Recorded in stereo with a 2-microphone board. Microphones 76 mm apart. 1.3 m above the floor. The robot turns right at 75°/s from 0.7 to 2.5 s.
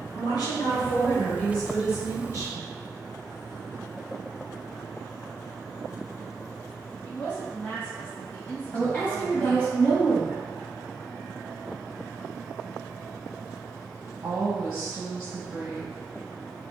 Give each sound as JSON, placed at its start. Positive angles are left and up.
{"t": 0.1, "sound": "a woman speaking", "azimuth_deg": 100, "distance_m": 1.2}
{"t": 7.0, "sound": "a woman speaking", "side_deg": 25, "distance_m": 1.8}
{"t": 8.7, "sound": "a woman speaking", "side_deg": 25, "distance_m": 1.7}
{"t": 14.2, "sound": "a woman speaking", "side_deg": -35, "distance_m": 1.0}